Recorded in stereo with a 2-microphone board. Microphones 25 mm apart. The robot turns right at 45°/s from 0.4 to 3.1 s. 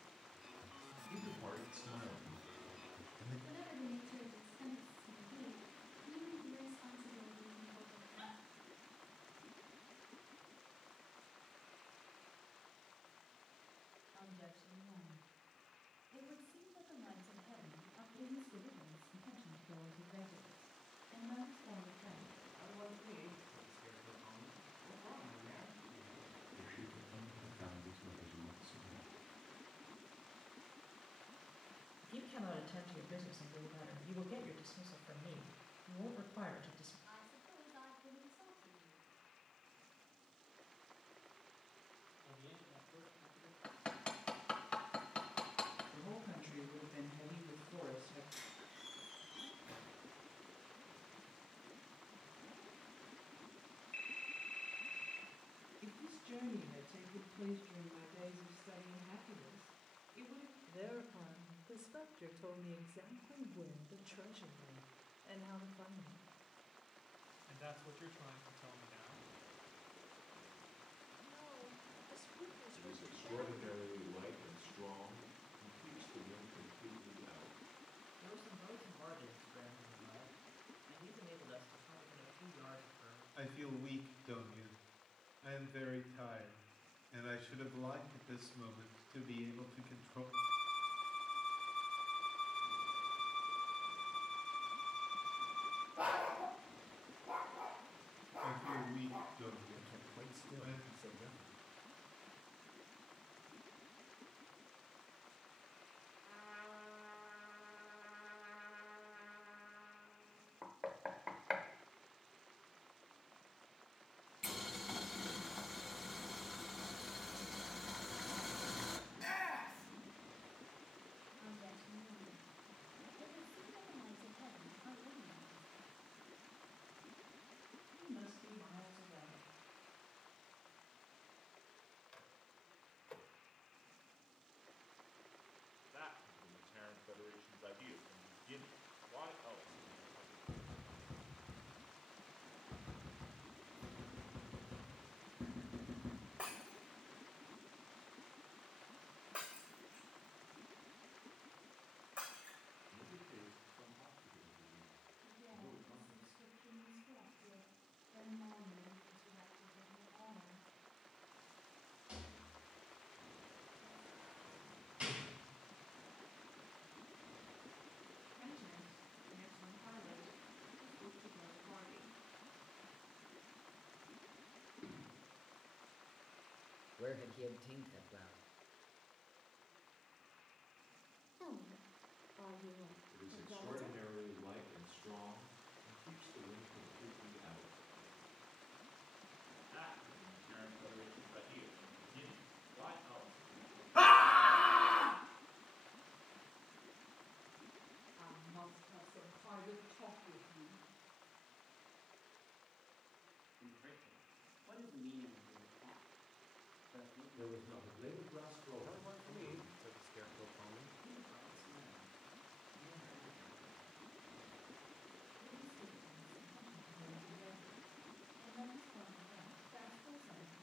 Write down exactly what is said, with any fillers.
He departed smiling. And the whatever the nature of its sentences may be, even the irresponsibility of the overcome. Objection one. It would seem that the lights of heaven are in the citizens' intention to go into regulars, and not its form of death. Otherwise, we scarcely come. What's wrong with that? If she could understand this knowledge of what's wrong. If you cannot attend to your business and do better, you will get your dismissal from me. You won't require to dismiss. I suppose I've been insulting you. The whole country would have been heavy with forests. If this journey had taken place during my days of study and happiness, it would have... Thereupon, the sculptor told me exactly where the treasure lay and how to find it. And that's what you're trying to tell me now? No, the scriptures were extraordinarily light and strong, and keeps the wind completely out. There were some boats and barges stranded in the mud, and these enabled us to come within a few yards of her. I feel weak, don't you? I am very tired, and I should have liked at this moment to be able to control... I feel weak, don't you? Quite still, I can say nothing. That has been the Terran Federation's idea from the beginning. Why else? Where had he obtained that cloud? Tell me, are you It is extraordinarily light and strong, and keeps the wind completely out. That is the Terran Federation's idea from the beginning. Why else? Ah! I must have some private talk with you. Infringement. What is the meaning of your attack? There was not a blade of grass growing. That one for me, said the scarecrow calmly.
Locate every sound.
1.1 s a man speaking: 90° right, 1.9 m; by 3.4 s straight ahead, 1.9 m
3.5 s a woman speaking: 35° right (ahead or behind), 2.5 m
8.0 s a giggle: 80° right, 3 m
14.1 s a woman speaking: 5° left (ahead or behind), 2 m
18.1 s a woman speaking: 60° right (ahead or behind), 5 m
22.6 s a man speaking: 40° right (ahead or behind), 2.5 m
26.6 s a man speaking: 55° right (ahead or behind), 3 m
32.0 s a woman speaking: 40° left (ahead or behind), 1.7 m
37.1 s a woman speaking: 45° right (ahead or behind), 3 m
42.2 s a man speaking: 75° right (ahead or behind), 5.5 m
43.6 s hammering: 45° left (ahead or behind), 1.1 m
45.9 s a woman speaking: 65° right (ahead or behind), 3.5 m
48.3 s a squeak: 10° right (ahead or behind), 1.0 m
49.6 s a gunshot: 75° right (ahead or behind), 6.5 m
53.9 s a phone ringing: 60° left (ahead or behind), 1.5 m
55.8 s a woman speaking: 70° right (ahead or behind), 3 m
60.7 s a woman speaking: 25° right (ahead or behind), 0.8 m
67.5 s a man speaking: 30° right (ahead or behind), 1.6 m
71.2 s a woman speaking: 20° left (ahead or behind), 1.1 m
72.7 s a man speaking: 70° right (ahead or behind), 4 m
78.2 s a man speaking: 70° right (ahead or behind), 3.5 m
83.3 s a man speaking: 20° right (ahead or behind), 1.5 m
90.3 s a violin: 20° left (ahead or behind), 0.5 m
96.0 s a dog barking: 85° right, 3 m
98.4 s a man speaking: 55° right (ahead or behind), 4 m
99.8 s a man speaking: 5° right (ahead or behind), 1.3 m
106.2 s a trumpet: 25° right (ahead or behind), 1.6 m
110.6 s knocking: 15° right (ahead or behind), 0.8 m
114.4 s boiling: 10° right (ahead or behind), 1.0 m
119.1 s a shout: 10° left (ahead or behind), 1.3 m
121.4 s a woman speaking: 30° right (ahead or behind), 1.9 m
128.0 s a woman speaking: 60° right (ahead or behind), 2 m
132.1 s a microwave: 40° left (ahead or behind), 0.9 m
135.9 s a man speaking: 35° right (ahead or behind), 1.1 m
140.5 s tapping: 80° right, 4.5 m
146.4 s breaking glass: 55° right (ahead or behind), 3 m
152.9 s a man speaking: 65° right (ahead or behind), 3.5 m
155.2 s a woman speaking: 80° right, 5.5 m
162.1 s a rattle: 55° right (ahead or behind), 2.5 m
168.4 s a woman speaking: 65° right (ahead or behind), 3.5 m
174.8 s an explosion: 65° right (ahead or behind), 3.5 m
177.0 s a man speaking: 15° left (ahead or behind), 0.8 m
181.4 s a woman speaking: 5° left (ahead or behind), 1.0 m
183.1 s a man speaking: 75° right (ahead or behind), 5 m
189.7 s a man speaking: 70° right (ahead or behind), 5 m
193.9 s a scream: 40° left (ahead or behind), 1.2 m
198.2 s a woman speaking: 75° right (ahead or behind), 5.5 m
203.6 s a man speaking: 40° right (ahead or behind), 2.5 m
207.4 s a man speaking: 75° right (ahead or behind), 4 m
208.8 s a man speaking: 15° right (ahead or behind), 0.9 m
211.0 s a man speaking: 70° right (ahead or behind), 5 m
215.4 s a woman speaking: 75° right (ahead or behind), 5 m